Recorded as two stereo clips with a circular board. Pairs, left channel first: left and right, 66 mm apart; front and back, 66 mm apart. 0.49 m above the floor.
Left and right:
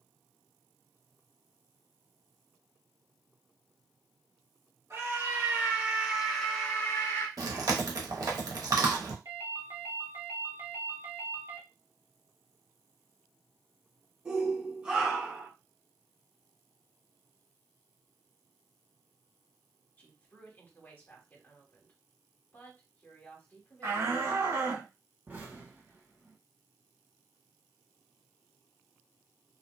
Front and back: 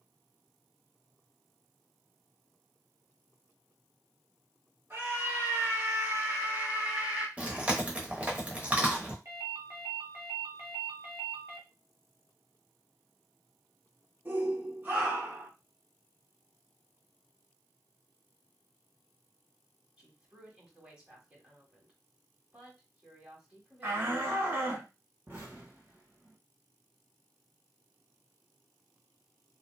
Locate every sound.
4.9 s a scream: 125° right, 1.7 m; by 7.3 s 120° left, 1.2 m
7.4 s chewing: 110° right, 0.8 m
9.2 s a ringtone: 130° right, 1.2 m
14.2 s a shout: 155° right, 1.5 m
20.0 s a woman speaking: 120° left, 1.5 m
23.8 s a shout: 120° right, 2.0 m
25.3 s an explosion: 135° right, 1.8 m